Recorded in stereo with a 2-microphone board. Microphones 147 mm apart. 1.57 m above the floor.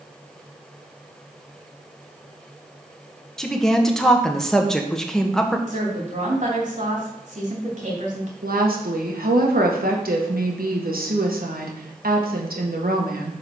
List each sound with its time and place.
3.4 s a woman speaking: 5° left (ahead or behind), 1.2 m
5.7 s a woman speaking: 55° right (ahead or behind), 3 m
8.4 s a woman speaking: 80° right, 1.5 m